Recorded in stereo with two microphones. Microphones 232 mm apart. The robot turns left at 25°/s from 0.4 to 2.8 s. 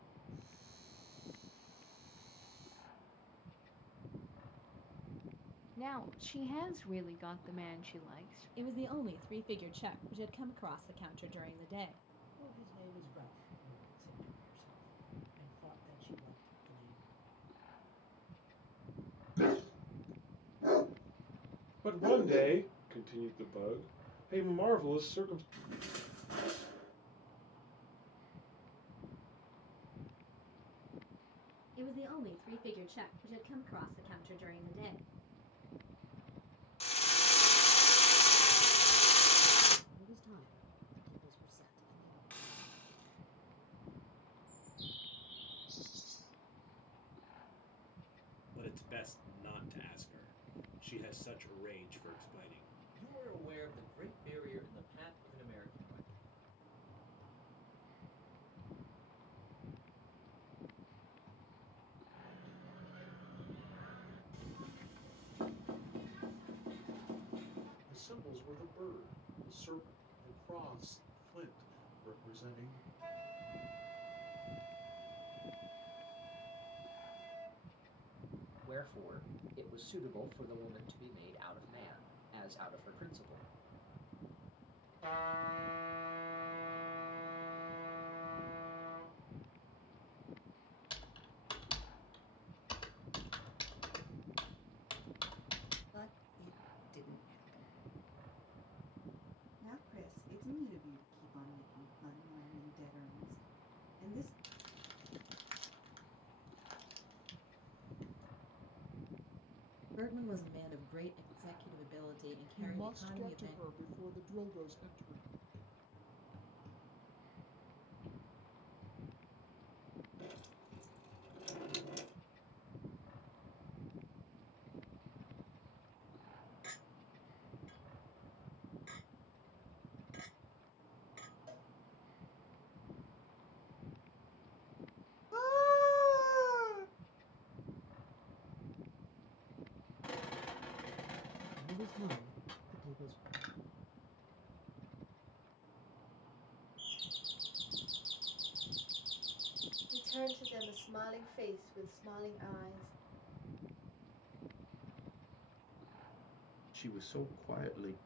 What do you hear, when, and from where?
5.8 s a woman speaking: 5° left (ahead or behind), 0.5 m
8.6 s a woman speaking: 25° right (ahead or behind), 0.5 m
12.4 s a man speaking: 70° right (ahead or behind), 2 m
19.4 s a dog barking: 40° right (ahead or behind), 1.7 m
21.8 s a man speaking: 40° right (ahead or behind), 2 m
25.5 s a splash: 75° right (ahead or behind), 0.8 m
31.8 s a woman speaking: 60° right (ahead or behind), 1.3 m
36.8 s a drill: 25° left (ahead or behind), 0.6 m
39.9 s a man speaking: 75° right (ahead or behind), 0.9 m
42.3 s a hiss: 5° left (ahead or behind), 0.5 m
44.5 s a bird: 75° right (ahead or behind), 3.5 m
48.6 s a man speaking: 35° left (ahead or behind), 0.8 m
53.0 s a man speaking: 75° right (ahead or behind), 2.5 m
56.1 s footsteps: 35° left (ahead or behind), 1.1 m; by 61.9 s 20° right (ahead or behind), 2.5 m
62.1 s a microwave: 70° right (ahead or behind), 0.7 m
64.3 s knocking: 40° right (ahead or behind), 2 m
67.9 s a man speaking: 25° right (ahead or behind), 2.5 m
73.0 s a flute: 5° right (ahead or behind), 0.9 m
78.7 s a man speaking: 20° right (ahead or behind), 0.9 m
85.0 s a trumpet: 20° right (ahead or behind), 2 m
90.9 s typing on a keyboard: 20° left (ahead or behind), 0.7 m
95.9 s a woman speaking: 45° left (ahead or behind), 0.9 m
99.6 s a woman speaking: 15° right (ahead or behind), 2.5 m
104.4 s crumpling: 25° right (ahead or behind), 0.7 m
110.0 s a woman speaking: 60° right (ahead or behind), 1.2 m
112.6 s a woman speaking: 25° right (ahead or behind), 0.7 m
115.5 s footsteps: 15° right (ahead or behind), 1.2 m; by 121.2 s 35° right (ahead or behind), 2.5 m
120.2 s dripping: 75° right (ahead or behind), 3.5 m
126.6 s a clink: 50° right (ahead or behind), 1.7 m
131.5 s a cowbell: 40° right (ahead or behind), 1.9 m
135.3 s a scream: 15° left (ahead or behind), 0.6 m
140.0 s a rattle: 5° left (ahead or behind), 1.2 m
141.6 s a man speaking: 60° right (ahead or behind), 0.6 m
143.3 s cutlery clinking: 60° right (ahead or behind), 0.7 m
146.8 s a doorbell: 20° right (ahead or behind), 0.8 m
149.9 s a woman speaking: 55° right (ahead or behind), 3 m
156.7 s a man speaking: 55° left (ahead or behind), 0.7 m